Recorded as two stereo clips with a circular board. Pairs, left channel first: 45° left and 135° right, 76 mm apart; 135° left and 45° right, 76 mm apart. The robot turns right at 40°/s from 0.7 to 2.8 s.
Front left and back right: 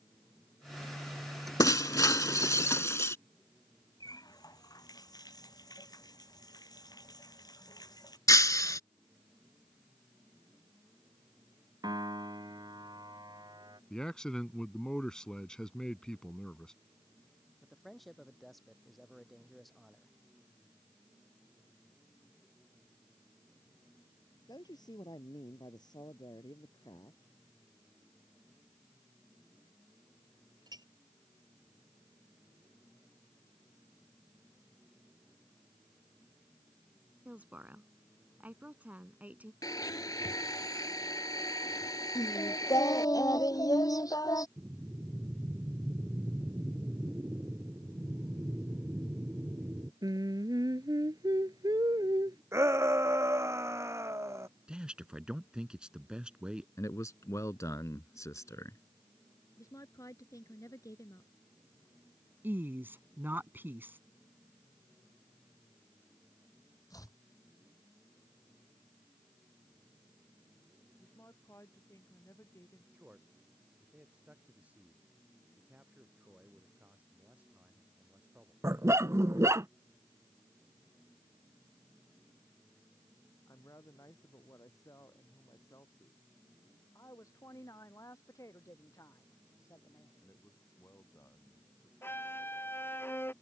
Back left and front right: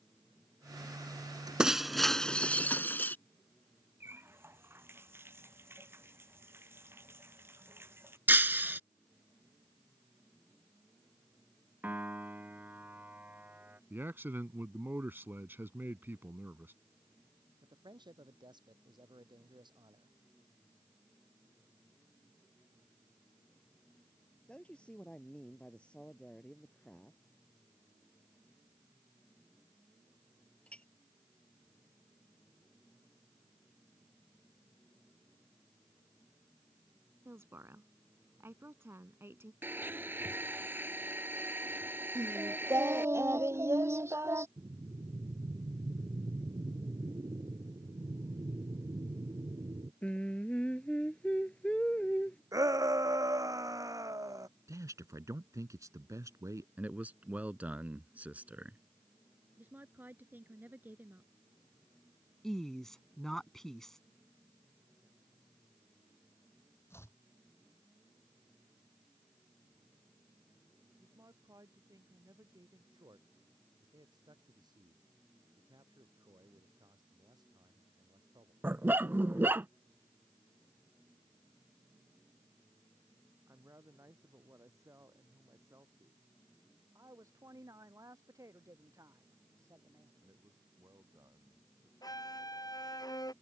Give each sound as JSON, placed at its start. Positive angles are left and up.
{"t": 1.6, "sound": "breaking glass", "azimuth_deg": 30}
{"t": 4.0, "sound": "a running tap", "azimuth_deg": 15}
{"t": 8.3, "sound": "breaking glass", "azimuth_deg": 15}
{"t": 11.8, "sound": "a piano", "azimuth_deg": -110}
{"t": 13.9, "sound": "a man speaking", "azimuth_deg": -30}
{"t": 17.6, "sound": "a man speaking", "azimuth_deg": -45}
{"t": 24.5, "sound": "a man speaking", "azimuth_deg": 60}
{"t": 30.7, "sound": "a clink", "azimuth_deg": -150}
{"t": 37.2, "sound": "a woman speaking", "azimuth_deg": -80}
{"t": 39.6, "sound": "a blender", "azimuth_deg": 15}
{"t": 42.1, "sound": "singing", "azimuth_deg": 10}
{"t": 44.6, "sound": "breathing", "azimuth_deg": -75}
{"t": 50.0, "sound": "singing", "azimuth_deg": -155}
{"t": 52.5, "sound": "a shout", "azimuth_deg": -85}
{"t": 54.7, "sound": "a man speaking", "azimuth_deg": -60}
{"t": 56.8, "sound": "a man speaking", "azimuth_deg": 20}
{"t": 59.6, "sound": "a woman speaking", "azimuth_deg": 15}
{"t": 62.4, "sound": "a woman speaking", "azimuth_deg": -145}
{"t": 66.9, "sound": "chopping", "azimuth_deg": 80}
{"t": 71.0, "sound": "a woman speaking", "azimuth_deg": -5}
{"t": 72.9, "sound": "a man speaking", "azimuth_deg": -65}
{"t": 78.6, "sound": "a dog barking", "azimuth_deg": -100}
{"t": 83.5, "sound": "a woman speaking", "azimuth_deg": 0}
{"t": 87.0, "sound": "a woman speaking", "azimuth_deg": 0}
{"t": 90.2, "sound": "a man speaking", "azimuth_deg": -5}
{"t": 92.0, "sound": "a violin", "azimuth_deg": 105}